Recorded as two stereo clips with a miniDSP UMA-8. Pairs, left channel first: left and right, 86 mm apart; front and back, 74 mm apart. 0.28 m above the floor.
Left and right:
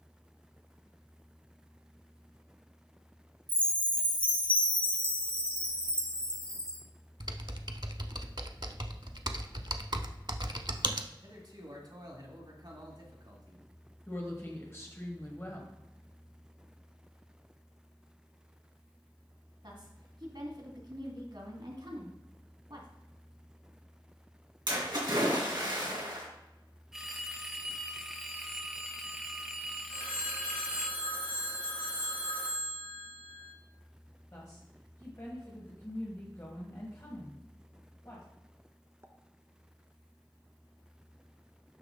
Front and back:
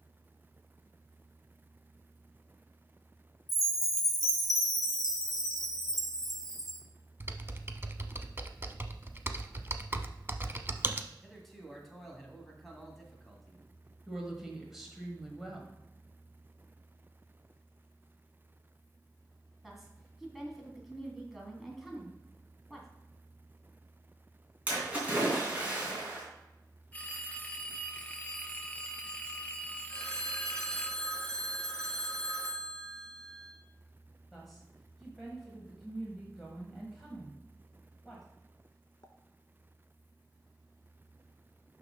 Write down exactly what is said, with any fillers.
Hitherto our toil had overcome all difficulty. You are looking extremely well. Thus, he benefited the community going and coming. What? Thus, he benefited the community going and coming. What?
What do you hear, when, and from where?
3.5 s a chime: 160° left, 1.0 m
7.2 s typing on a keyboard: 120° right, 0.5 m
11.2 s a man speaking: 85° right, 1.8 m
14.1 s a woman speaking: 105° left, 1.3 m
19.6 s a woman speaking: 90° right, 2 m
24.7 s a splash: 110° right, 3 m
26.9 s a phone ringing: 15° right, 0.6 m
29.9 s a phone ringing: 85° left, 2.5 m
34.3 s a woman speaking: 90° left, 1.6 m
39.0 s a pop: 35° right, 0.6 m